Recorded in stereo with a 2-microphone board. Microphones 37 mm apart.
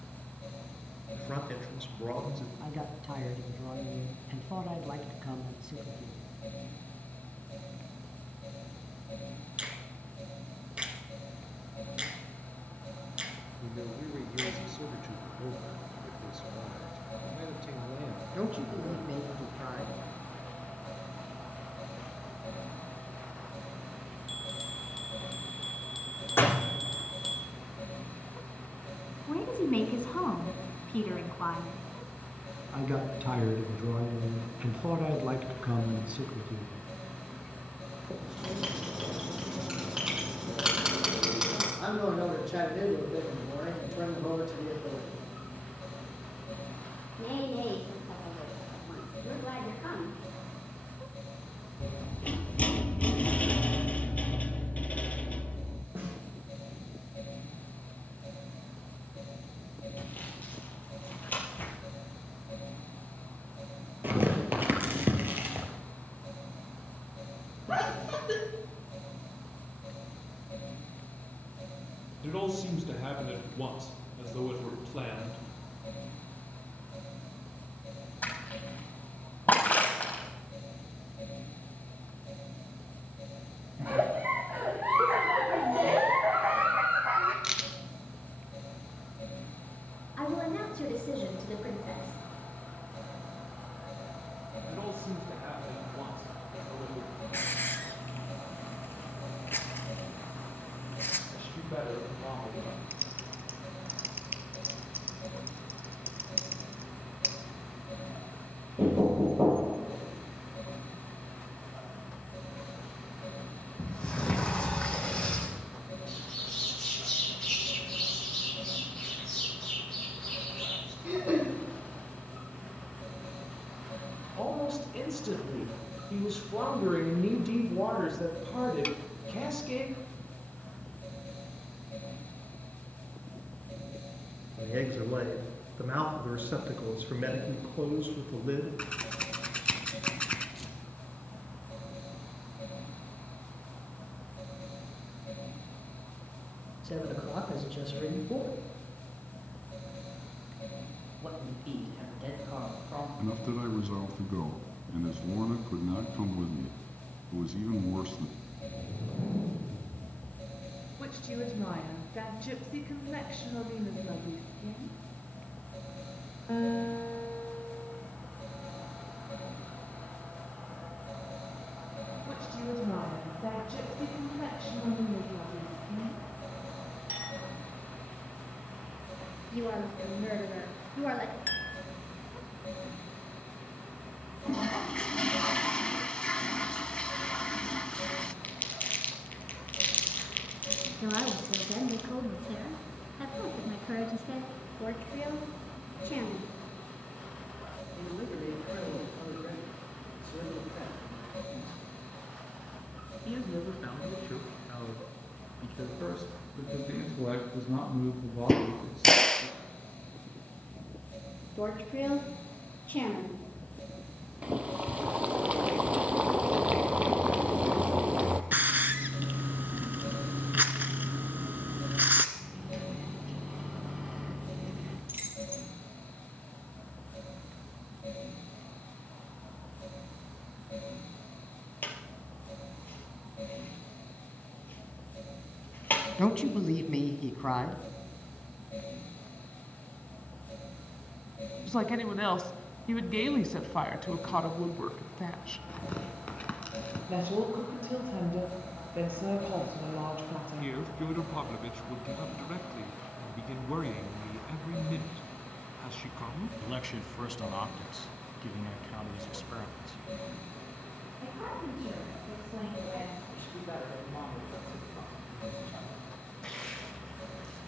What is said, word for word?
The front entrance broadens. I got tired of the drawing room and thought I'd like to come and sit with you. You know, we were years of servitude were over if they survived. They might obtain land. Don't you believe maybe he tried? Where does he make his home? Peter inquired. I got tired of the drawing room and thought I'd like to come and sit with you. I'm going over to Chattanooga a bit in the morning and turn them over to the authorities. Nay, nay, said Supperlip at once. We're glad you're come. It all seems to happen at once, as though it were planned. I will announce your decision to the princess. It all seems to happen at once, as though it were planned. I should do better if Mom were around. Almost instantly, he was floundering in knee-deep waters that parted, cascade. When the eggs are laid, the mouth of the receptacle is hermetically closed with the lid. Seven o'clock has just ringed forth. What would it be to have a dead Carl crawl? Enough that I resolved to go, and as Lorna could not come with me, it was even worse than... Which do you admire, that gypsy complexion or Lena's lovely skin? Which do you admire, that gypsy complexion or Lena's lovely skin? You are like a murderer. You are like... Though I was so deadly cold with terror, I felt that my courage instead worked real charming. In the liquor Colonel of colored red, served with pet. He has never found the truth out. Because first, because the intellect does not move the body except... Dorchfield, Chairman. Don't you believe me? He cried. Just like anyone else, he would gaily set fire to a cot of woodwork and thatch. Let all cook until tender, then serve hot on a large platter. Here, Fyodor Pavlovitch will get up directly and begin worrying me every minute. Has she come? He lectured first on optics, giving an account of his experiments. A carpenter, explained the last. It should be better if Mom would come to the front.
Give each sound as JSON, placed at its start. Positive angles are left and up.
{"t": 1.1, "sound": "a man speaking", "side_deg": 15, "distance_m": 3.5}
{"t": 2.6, "sound": "a man speaking", "side_deg": -25, "distance_m": 1.4}
{"t": 9.6, "sound": "a finger snap", "side_deg": -30, "distance_m": 2.5}
{"t": 13.6, "sound": "a man speaking", "side_deg": -20, "distance_m": 2.5}
{"t": 18.3, "sound": "a man speaking", "side_deg": -40, "distance_m": 2.5}
{"t": 24.3, "sound": "a bell", "side_deg": 0, "distance_m": 2.5}
{"t": 26.4, "sound": "a door slam", "side_deg": 80, "distance_m": 9.0}
{"t": 29.3, "sound": "a woman speaking", "side_deg": 45, "distance_m": 2.0}
{"t": 32.7, "sound": "a man speaking", "side_deg": -40, "distance_m": 2.0}
{"t": 38.1, "sound": "writing", "side_deg": -15, "distance_m": 6.0}
{"t": 41.8, "sound": "a man speaking", "side_deg": -10, "distance_m": 9.0}
{"t": 47.2, "sound": "a woman speaking", "side_deg": 65, "distance_m": 7.0}
{"t": 51.8, "sound": "a rattle", "side_deg": 40, "distance_m": 1.1}
{"t": 56.0, "sound": "a snare drum", "side_deg": -65, "distance_m": 4.5}
{"t": 60.0, "sound": "sawing", "side_deg": 55, "distance_m": 5.0}
{"t": 64.0, "sound": "tearing paper", "side_deg": -70, "distance_m": 3.5}
{"t": 67.7, "sound": "laughter", "side_deg": 15, "distance_m": 6.5}
{"t": 72.2, "sound": "a man speaking", "side_deg": -5, "distance_m": 4.5}
{"t": 78.2, "sound": "crushing", "side_deg": 50, "distance_m": 6.0}
{"t": 83.8, "sound": "a giggle", "side_deg": -55, "distance_m": 2.5}
{"t": 87.4, "sound": "a crack", "side_deg": -20, "distance_m": 2.5}
{"t": 90.2, "sound": "a woman speaking", "side_deg": 40, "distance_m": 3.5}
{"t": 94.6, "sound": "a man speaking", "side_deg": -80, "distance_m": 6.5}
{"t": 97.3, "sound": "a hiss", "side_deg": 75, "distance_m": 1.4}
{"t": 101.3, "sound": "a man speaking", "side_deg": 50, "distance_m": 6.0}
{"t": 102.9, "sound": "typing on a keyboard", "side_deg": -75, "distance_m": 1.2}
{"t": 108.8, "sound": "knocking", "side_deg": -60, "distance_m": 3.0}
{"t": 113.8, "sound": "a sliding door", "side_deg": 30, "distance_m": 5.0}
{"t": 116.1, "sound": "a bird", "side_deg": 25, "distance_m": 9.5}
{"t": 121.0, "sound": "throat clearing", "side_deg": -55, "distance_m": 5.0}
{"t": 124.4, "sound": "a woman speaking", "side_deg": 10, "distance_m": 5.5}
{"t": 128.8, "sound": "a snare drum", "side_deg": 40, "distance_m": 0.8}
{"t": 134.6, "sound": "a man speaking", "side_deg": -60, "distance_m": 3.0}
{"t": 138.8, "sound": "scissors", "side_deg": 35, "distance_m": 1.4}
{"t": 140.6, "sound": "tearing paper", "side_deg": 5, "distance_m": 3.5}
{"t": 146.8, "sound": "a man speaking", "side_deg": 10, "distance_m": 6.5}
{"t": 151.2, "sound": "a man speaking", "side_deg": -30, "distance_m": 5.5}
{"t": 153.2, "sound": "a man speaking", "side_deg": -30, "distance_m": 1.2}
{"t": 158.4, "sound": "a whoosh", "side_deg": 20, "distance_m": 2.5}
{"t": 161.0, "sound": "a woman speaking", "side_deg": 35, "distance_m": 3.5}
{"t": 166.5, "sound": "a guitar", "side_deg": 85, "distance_m": 5.0}
{"t": 172.3, "sound": "a woman speaking", "side_deg": 25, "distance_m": 5.0}
{"t": 177.1, "sound": "a clink", "side_deg": -60, "distance_m": 4.5}
{"t": 179.5, "sound": "a woman speaking", "side_deg": 30, "distance_m": 3.5}
{"t": 181.5, "sound": "a clink", "side_deg": 60, "distance_m": 1.3}
{"t": 184.4, "sound": "a toilet flushing", "side_deg": 25, "distance_m": 0.6}
{"t": 188.4, "sound": "crumpling", "side_deg": 50, "distance_m": 2.5}
{"t": 191.0, "sound": "a woman speaking", "side_deg": -25, "distance_m": 2.0}
{"t": 194.8, "sound": "a woman speaking", "side_deg": 65, "distance_m": 3.0}
{"t": 197.9, "sound": "a man speaking", "side_deg": 40, "distance_m": 9.5}
{"t": 203.2, "sound": "a man speaking", "side_deg": 35, "distance_m": 2.5}
{"t": 206.0, "sound": "a man speaking", "side_deg": 5, "distance_m": 3.0}
{"t": 208.5, "sound": "a crack", "side_deg": 15, "distance_m": 0.8}
{"t": 211.6, "sound": "a woman speaking", "side_deg": 55, "distance_m": 4.0}
{"t": 214.4, "sound": "boiling", "side_deg": -40, "distance_m": 1.1}
{"t": 218.5, "sound": "a hiss", "side_deg": -60, "distance_m": 1.0}
{"t": 222.3, "sound": "a microwave", "side_deg": -20, "distance_m": 2.5}
{"t": 225.1, "sound": "keys jangling", "side_deg": -70, "distance_m": 2.5}
{"t": 231.8, "sound": "a squeak", "side_deg": 65, "distance_m": 2.5}
{"t": 236.2, "sound": "a man speaking", "side_deg": 25, "distance_m": 1.4}
{"t": 241.7, "sound": "a woman speaking", "side_deg": 20, "distance_m": 1.0}
{"t": 245.7, "sound": "tearing paper", "side_deg": 40, "distance_m": 1.8}
{"t": 247.1, "sound": "a woman speaking", "side_deg": -65, "distance_m": 4.5}
{"t": 250.6, "sound": "a man speaking", "side_deg": 25, "distance_m": 1.3}
{"t": 256.6, "sound": "a man speaking", "side_deg": 5, "distance_m": 1.0}
{"t": 261.2, "sound": "a woman speaking", "side_deg": -35, "distance_m": 8.0}
{"t": 263.3, "sound": "a man speaking", "side_deg": 65, "distance_m": 6.5}
{"t": 266.4, "sound": "crushing", "side_deg": 20, "distance_m": 7.5}